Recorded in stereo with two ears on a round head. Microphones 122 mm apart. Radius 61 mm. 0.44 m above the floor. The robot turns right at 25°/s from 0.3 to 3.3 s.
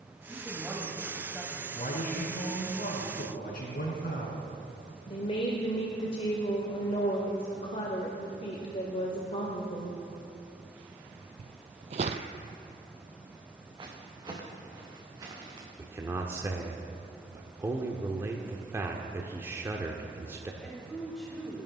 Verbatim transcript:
Why did you call me up when she went out? They made you eat the table and no one was so clatter at the feet that was abominable. I cannot say. Only relate the fact that he shuddered and stepped. And who too?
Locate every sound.
0.3 s a man speaking: 25° right, 2 m; by 1.6 s 10° left, 2 m
1.7 s a man speaking: 55° left, 4.5 m; by 4.4 s 95° left, 4.5 m
5.1 s a woman speaking: 45° left (ahead or behind), 1.6 m
11.4 s footsteps: 55° right (ahead or behind), 0.6 m; by 15.7 s 30° right (ahead or behind), 4.5 m
15.8 s a man speaking: 20° right (ahead or behind), 1.0 m
20.6 s a woman speaking: 5° left (ahead or behind), 2 m